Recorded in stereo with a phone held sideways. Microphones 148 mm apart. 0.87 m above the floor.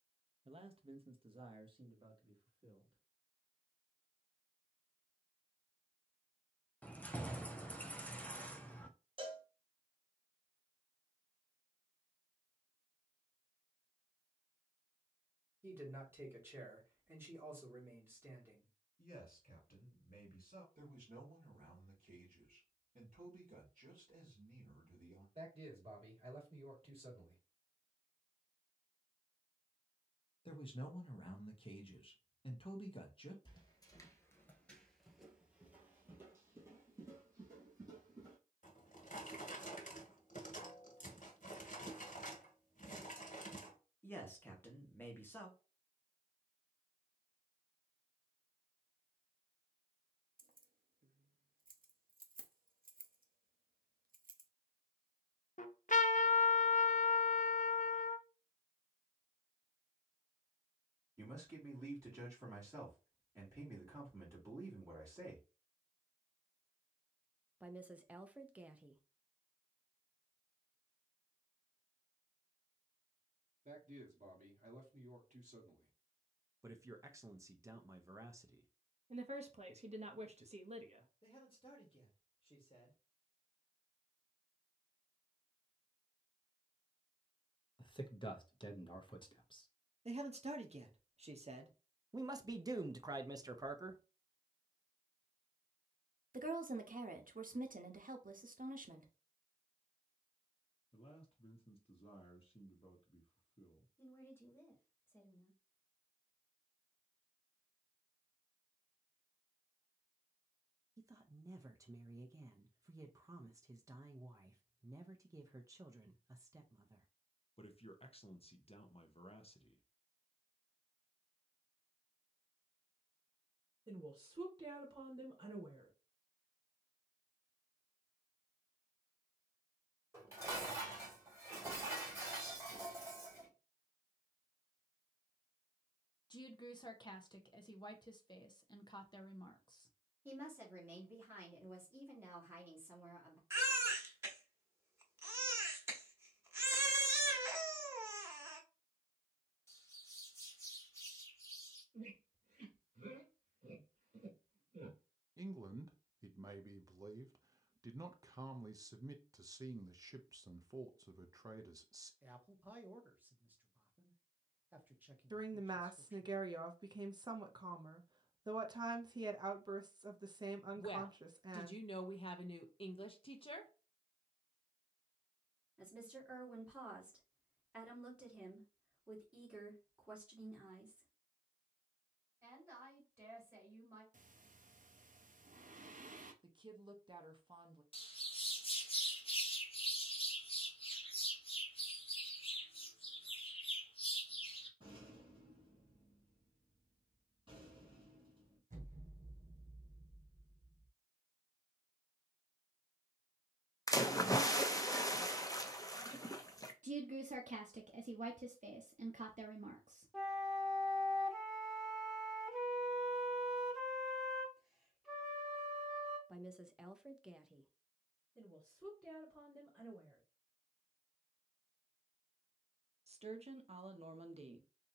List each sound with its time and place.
0.5 s a man speaking: 40° right (ahead or behind), 0.7 m; by 3.0 s 30° right (ahead or behind), 2.5 m
6.8 s keys jangling: 10° left (ahead or behind), 0.6 m
9.2 s a cowbell: 35° right (ahead or behind), 0.8 m
15.6 s a man speaking: 15° right (ahead or behind), 2.0 m
19.0 s a man speaking: 75° left (ahead or behind), 1.7 m
20.8 s a man speaking: 50° right (ahead or behind), 1.9 m
25.4 s a man speaking: 40° right (ahead or behind), 2.5 m
30.4 s a man speaking: 35° left (ahead or behind), 0.9 m
33.5 s footsteps: 30° left (ahead or behind), 1.0 m; by 38.4 s 25° right (ahead or behind), 2.5 m
38.6 s a drawer: 60° left (ahead or behind), 1.2 m
44.0 s a man speaking: 15° left (ahead or behind), 1.3 m
50.4 s keys jangling: 75° right (ahead or behind), 0.6 m
55.6 s a trumpet: 60° left (ahead or behind), 0.5 m
61.2 s a man speaking: 20° right (ahead or behind), 2 m
67.6 s a woman speaking: 10° right (ahead or behind), 0.6 m
73.7 s a man speaking: 55° right (ahead or behind), 1.5 m
76.6 s a man speaking: 20° right (ahead or behind), 0.6 m
79.1 s a woman speaking: 45° right (ahead or behind), 0.8 m
81.2 s a man speaking: 30° left (ahead or behind), 1.3 m
87.8 s a man speaking: 35° left (ahead or behind), 0.7 m
90.0 s a man speaking: 45° right (ahead or behind), 0.8 m
92.1 s a man speaking: 25° right (ahead or behind), 0.5 m
96.3 s a woman speaking: 65° right (ahead or behind), 0.8 m
100.9 s a man speaking: 40° left (ahead or behind), 0.9 m
104.0 s a woman speaking: 15° left (ahead or behind), 1.6 m
111.0 s a woman speaking: 20° right (ahead or behind), 0.5 m
117.6 s a man speaking: 40° left (ahead or behind), 0.7 m
123.9 s a woman speaking: 30° right (ahead or behind), 1.1 m
130.1 s dishes clattering: 15° right (ahead or behind), 2.5 m
136.3 s a woman speaking: 30° left (ahead or behind), 0.7 m
140.2 s a woman speaking: 15° right (ahead or behind), 1.7 m
143.5 s a baby crying: 15° right (ahead or behind), 0.9 m
149.7 s a bird: 20° left (ahead or behind), 1.0 m
151.9 s a squeak: 55° right (ahead or behind), 2 m
155.4 s a man speaking: 25° right (ahead or behind), 0.5 m
162.2 s a man speaking: 10° right (ahead or behind), 0.8 m
165.3 s a woman speaking: 30° right (ahead or behind), 0.6 m
170.8 s a woman speaking: 40° left (ahead or behind), 0.7 m
175.8 s a woman speaking: 10° right (ahead or behind), 1.7 m
182.4 s a woman speaking: 15° right (ahead or behind), 2.5 m
184.1 s breathing: 60° right (ahead or behind), 0.6 m
186.4 s a woman speaking: 30° right (ahead or behind), 0.8 m
187.9 s a bird: 40° left (ahead or behind), 0.7 m
194.8 s a rattle: 35° right (ahead or behind), 2.0 m
198.7 s an explosion: 60° right (ahead or behind), 2.5 m
203.9 s a splash: 25° left (ahead or behind), 0.5 m
206.8 s a woman speaking: 60° right (ahead or behind), 0.6 m
210.1 s a flute: centre (ahead or behind), 1.2 m
216.3 s a woman speaking: 5° right (ahead or behind), 0.5 m
218.3 s a woman speaking: centre (ahead or behind), 2 m
223.1 s a woman speaking: 45° right (ahead or behind), 0.7 m